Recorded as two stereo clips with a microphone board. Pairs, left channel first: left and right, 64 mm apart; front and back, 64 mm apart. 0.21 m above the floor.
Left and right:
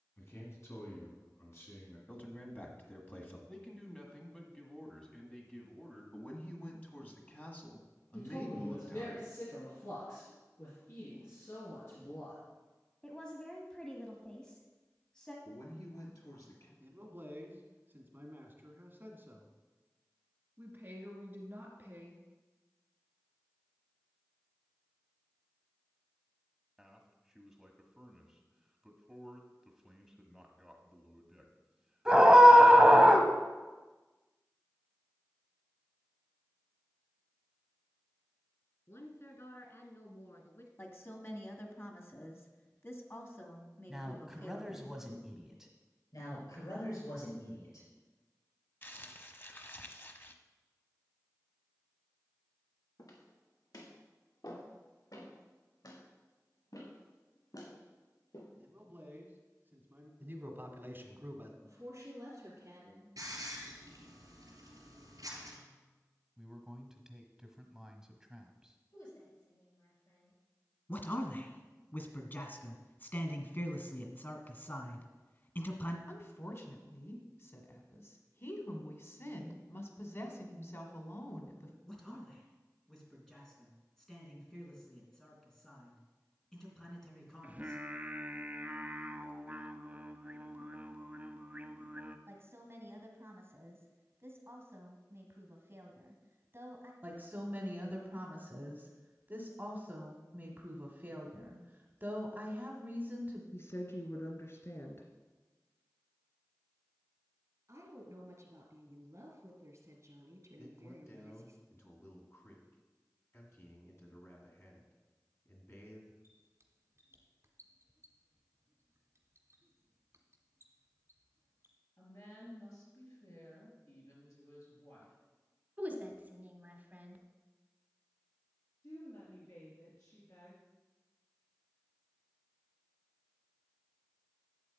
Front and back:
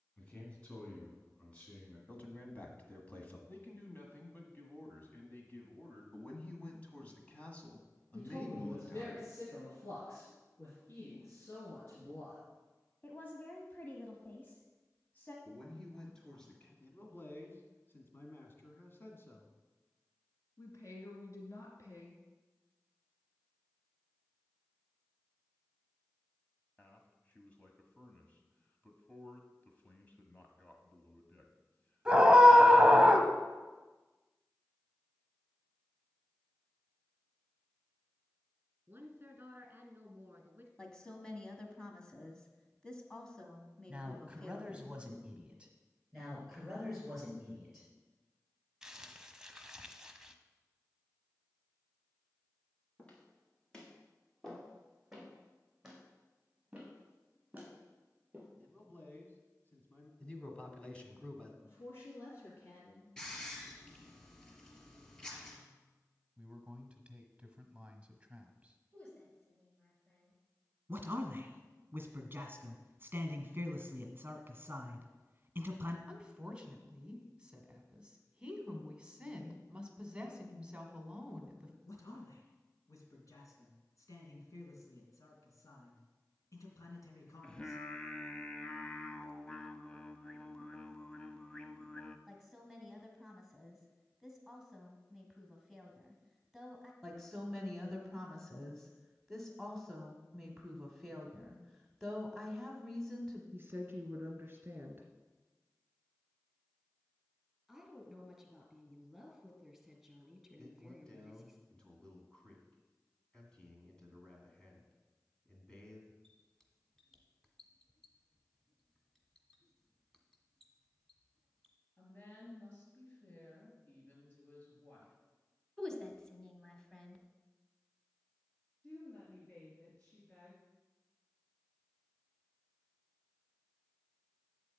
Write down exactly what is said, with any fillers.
I can't tell you. I'm seeing that. Milton ran back to their playfellow. They can do nothing but give orders, and they give orders. But when he went towards the castle, a He told me he maiden was looked out. very sick of a flux with feeding so much blood. It was a very pretty little face. So But when he went towards the castle, Keep ablaze, since my master has said so. We paid or we did not pay. Aft, she was like a furnace, but forward, the flames had not got below deck. One-third dollar and no more. The whisk- like so many other promises, this also may Now, prove a Carruthers failure. was an idiot. Now, Carruthers was an idiot. Keep ablaze, since my the Negro population grew by before she left her cabin. We were going to take different lines of tramps. Who is that singing, my friend? What are they? Whispered Jasper, standing fearlessly at Zarka's side. Interplan. Unfortunately, said Apis, he whom we send must possess in himself alone the. What are they? Whispered Jasper, standing fearlessly at Zarka's side. Interplanetary commerce. Like so many other promises, this also may prove a failure. Though I Like so many other promises, this also may prove a failure. Though I have reason to He said you would understand. I don't know much about being in love with her, said Johnny, turning It very went down red. into a little creek, emptying into the Rappahannock, and bathed. A man must be fair even to his wife. Who is that singing, my friend? Do let me bathe it, she begged.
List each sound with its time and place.
0.2 s a man speaking: 65° left, 2 m
2.1 s a man speaking: 50° left, 1.6 m
3.5 s a man speaking: 25° left, 1.9 m
6.1 s a man speaking: 50° left, 1.7 m
8.1 s a man speaking: 60° left, 3 m
13.0 s a woman speaking: 25° left, 1.3 m
15.4 s a man speaking: 80° left, 3 m
16.8 s a man speaking: 40° right, 1.9 m
20.6 s a woman speaking: 30° right, 2.5 m
26.8 s a man speaking: 10° right, 1.4 m
32.0 s a scream: 140° right, 1.3 m
38.9 s a woman speaking: 125° left, 2 m
40.8 s a woman speaking: 70° left, 1.4 m
43.9 s a man speaking: 155° right, 1.4 m
46.1 s a man speaking: 95° left, 4.5 m
48.8 s crumpling: 110° left, 0.7 m
53.0 s footsteps: 70° left, 2.5 m; by 58.5 s 115° left, 5.5 m
58.6 s a man speaking: 45° right, 2.0 m
60.2 s a man speaking: 65° right, 1.5 m
61.6 s a woman speaking: 45° right, 3.5 m
63.2 s a hiss: 75° right, 3 m
66.4 s a man speaking: 150° right, 1.2 m
68.9 s a woman speaking: 70° left, 5 m
70.9 s a man speaking: 130° left, 1.7 m
76.1 s a woman speaking: 115° left, 1.4 m
81.8 s a man speaking: 10° left, 3 m
87.4 s singing: 60° right, 0.6 m
92.3 s a woman speaking: 85° right, 2 m
97.0 s a woman speaking: 90° right, 1.1 m
103.5 s a woman speaking: 130° left, 2 m
107.7 s a woman speaking: 90° right, 2 m
110.6 s a man speaking: 70° left, 2 m
116.2 s a squeak: 85° right, 1.3 m
122.0 s a woman speaking: 65° left, 4.5 m
125.8 s a woman speaking: 70° right, 1.2 m
128.8 s a woman speaking: 70° left, 4 m